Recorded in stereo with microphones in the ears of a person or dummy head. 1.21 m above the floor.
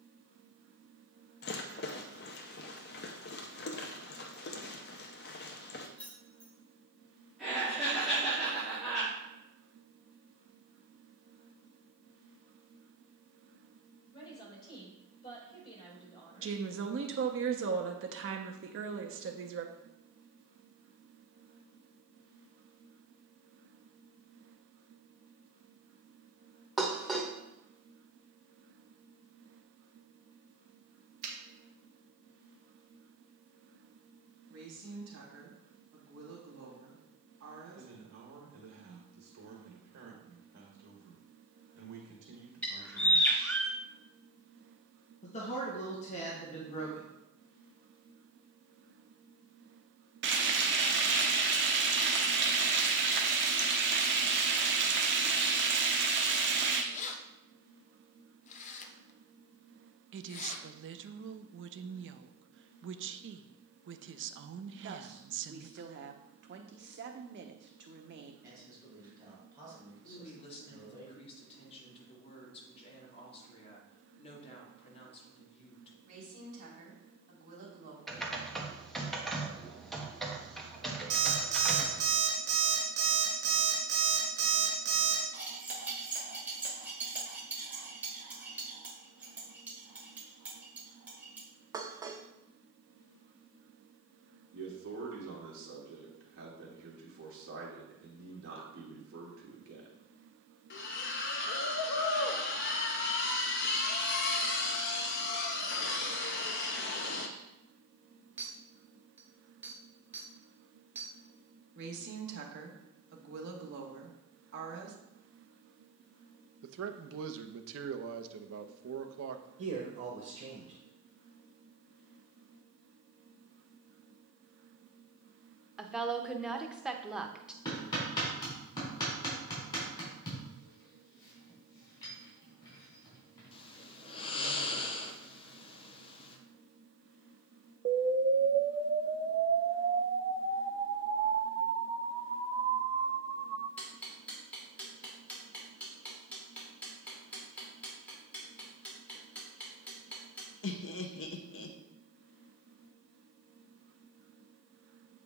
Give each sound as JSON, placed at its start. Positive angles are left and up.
{"t": 1.4, "sound": "a rattle", "side_deg": 45, "distance_m": 0.7}
{"t": 6.0, "sound": "keys jangling", "side_deg": 5, "distance_m": 2.5}
{"t": 7.4, "sound": "laughter", "side_deg": 0, "distance_m": 3.5}
{"t": 14.1, "sound": "a woman speaking", "side_deg": 25, "distance_m": 4.0}
{"t": 16.4, "sound": "a woman speaking", "side_deg": -65, "distance_m": 0.8}
{"t": 26.8, "sound": "dishes clattering", "side_deg": 0, "distance_m": 0.8}
{"t": 31.2, "sound": "a finger snap", "side_deg": -50, "distance_m": 2.0}
{"t": 34.5, "sound": "a woman speaking", "side_deg": -80, "distance_m": 2.5}
{"t": 37.8, "sound": "a man speaking", "side_deg": -75, "distance_m": 1.4}
{"t": 42.6, "sound": "a bird", "side_deg": 10, "distance_m": 1.0}
{"t": 45.2, "sound": "a man speaking", "side_deg": 40, "distance_m": 1.4}
{"t": 50.2, "sound": "frying", "side_deg": -55, "distance_m": 0.9}
{"t": 56.9, "sound": "keys jangling", "side_deg": 40, "distance_m": 0.8}
{"t": 60.1, "sound": "a woman speaking", "side_deg": -60, "distance_m": 0.6}
{"t": 64.8, "sound": "a woman speaking", "side_deg": -55, "distance_m": 0.9}
{"t": 68.4, "sound": "a man speaking", "side_deg": -20, "distance_m": 4.0}
{"t": 70.0, "sound": "a woman speaking", "side_deg": 35, "distance_m": 2.0}
{"t": 76.0, "sound": "a woman speaking", "side_deg": -45, "distance_m": 3.5}
{"t": 78.1, "sound": "typing on a keyboard", "side_deg": 0, "distance_m": 1.2}
{"t": 81.1, "sound": "an alarm clock", "side_deg": -75, "distance_m": 2.5}
{"t": 85.3, "sound": "cutlery clinking", "side_deg": -10, "distance_m": 3.0}
{"t": 91.7, "sound": "dishes clattering", "side_deg": -20, "distance_m": 0.6}
{"t": 94.5, "sound": "a man speaking", "side_deg": -75, "distance_m": 2.5}
{"t": 100.7, "sound": "a splash", "side_deg": 60, "distance_m": 0.6}
{"t": 108.4, "sound": "a clink", "side_deg": -10, "distance_m": 1.3}
{"t": 111.8, "sound": "a woman speaking", "side_deg": -60, "distance_m": 1.6}
{"t": 116.6, "sound": "a man speaking", "side_deg": -75, "distance_m": 0.8}
{"t": 119.6, "sound": "a man speaking", "side_deg": -55, "distance_m": 1.0}
{"t": 125.8, "sound": "a woman speaking", "side_deg": 0, "distance_m": 0.7}
{"t": 127.7, "sound": "hammering", "side_deg": 25, "distance_m": 4.0}
{"t": 133.5, "sound": "snoring", "side_deg": 25, "distance_m": 1.1}
{"t": 137.8, "sound": "an explosion", "side_deg": -45, "distance_m": 0.7}
{"t": 143.8, "sound": "ticking", "side_deg": 10, "distance_m": 2.5}
{"t": 150.6, "sound": "laughter", "side_deg": 60, "distance_m": 0.8}